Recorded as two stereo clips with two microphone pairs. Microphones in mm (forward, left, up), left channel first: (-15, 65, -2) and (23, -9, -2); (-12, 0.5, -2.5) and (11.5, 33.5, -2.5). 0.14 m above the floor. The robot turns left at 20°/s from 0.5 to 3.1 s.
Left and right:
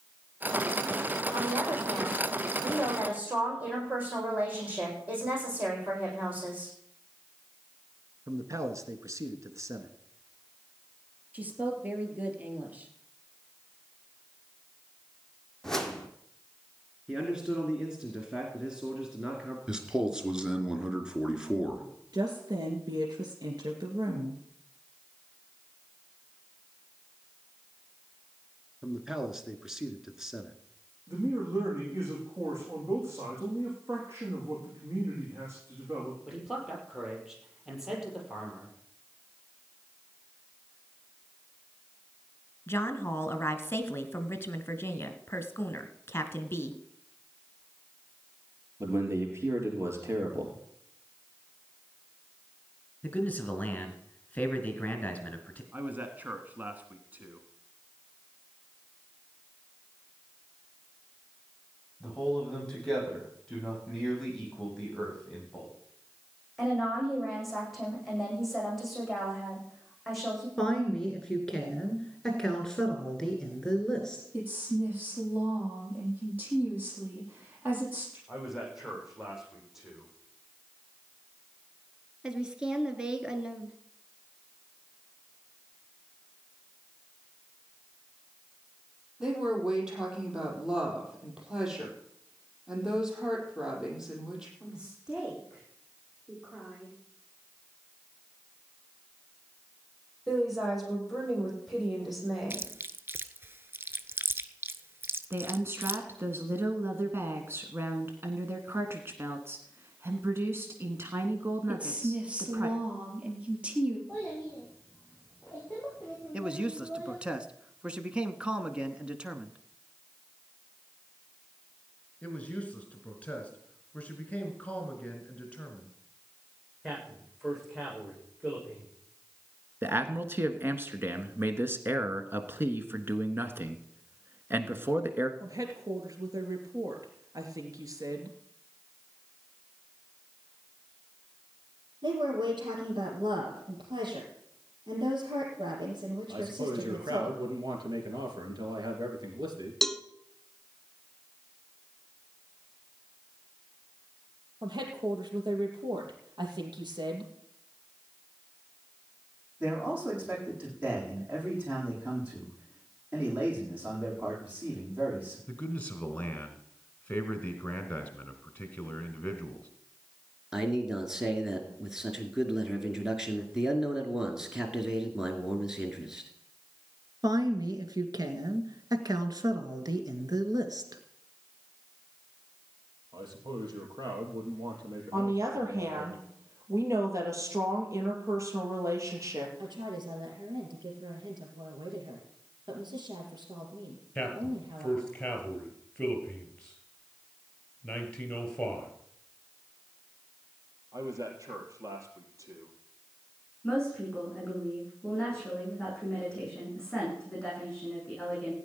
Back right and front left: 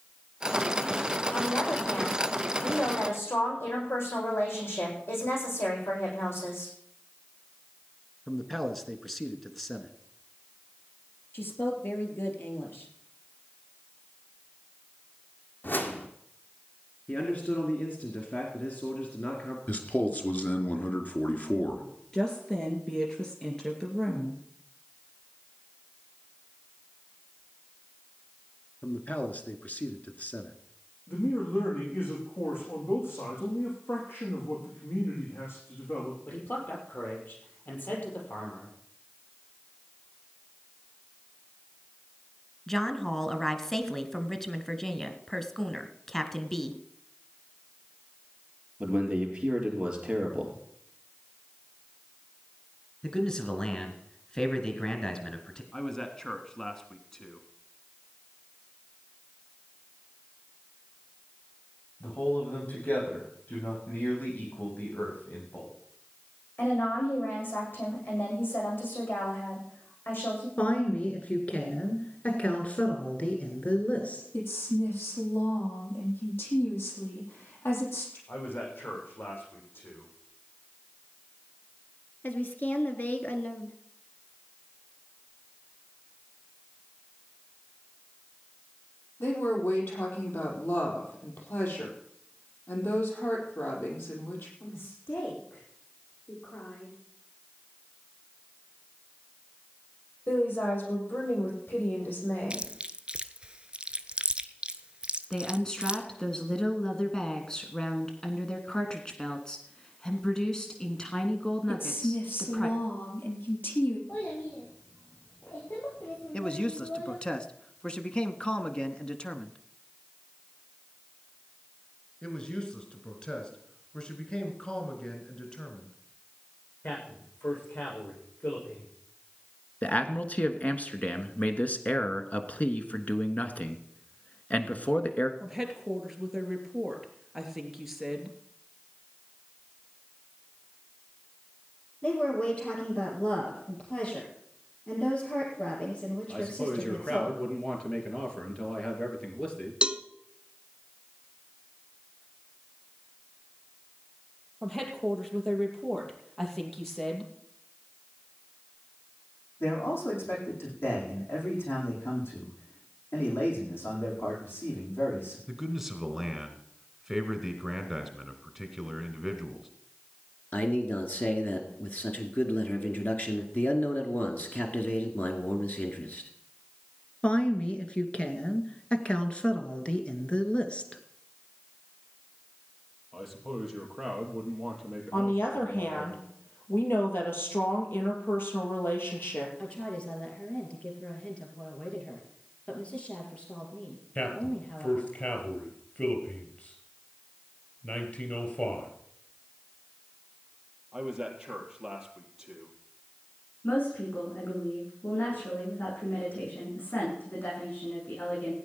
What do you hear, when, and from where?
1.3 s a woman speaking: 100° right, 7.5 m; by 6.7 s 135° right, 7.5 m
8.3 s a man speaking: 40° right, 1.5 m
11.3 s a woman speaking: 130° right, 3 m
15.6 s a whoosh: 160° right, 1.7 m
17.1 s a man speaking: 140° right, 2 m
19.7 s a man speaking: 140° right, 2.5 m
22.1 s a woman speaking: 55° right, 2 m
28.8 s a man speaking: 145° right, 1.6 m
31.1 s a man speaking: 130° right, 6 m
36.3 s a man speaking: 150° right, 5 m
42.7 s a woman speaking: 155° left, 1.5 m
48.8 s a man speaking: 10° right, 3.5 m
53.0 s a man speaking: 175° left, 2 m
55.7 s a man speaking: 75° right, 1.3 m
62.0 s a man speaking: 160° right, 6.5 m
66.6 s a woman speaking: 155° right, 8 m
70.6 s a woman speaking: 165° right, 2 m
74.3 s a woman speaking: 130° right, 6.5 m
78.3 s a man speaking: 150° right, 6 m
82.2 s a woman speaking: 140° right, 1.8 m
89.2 s a woman speaking: 145° right, 4.5 m
94.6 s a woman speaking: 140° right, 8.5 m
100.3 s a woman speaking: 155° right, 6.5 m
102.5 s chewing: 5° right, 0.6 m
105.3 s a woman speaking: 75° right, 1.4 m
111.7 s a woman speaking: 140° right, 3.5 m
114.1 s a child speaking: 170° right, 8.5 m
116.3 s a man speaking: 125° right, 1.1 m
122.2 s a man speaking: straight behind, 2.0 m
126.8 s a man speaking: 150° right, 8 m
129.8 s a man speaking: 110° right, 1.3 m
135.4 s a woman speaking: 30° right, 2.5 m
142.0 s a woman speaking: 65° right, 3.5 m
146.3 s a man speaking: 65° right, 3 m
149.8 s a cowbell: 40° left, 0.8 m
154.6 s a woman speaking: 45° right, 3 m
159.6 s a man speaking: 140° right, 7.5 m
165.5 s a man speaking: 130° left, 1.4 m
170.5 s a man speaking: 145° right, 2 m
177.2 s a woman speaking: 75° right, 1.7 m
183.1 s a man speaking: 40° right, 3.5 m
185.1 s a woman speaking: 115° right, 3.5 m
189.6 s a woman speaking: 70° right, 3.5 m
194.2 s a man speaking: 165° right, 3 m
200.9 s a man speaking: 20° right, 3 m
203.6 s a woman speaking: 165° right, 9.5 m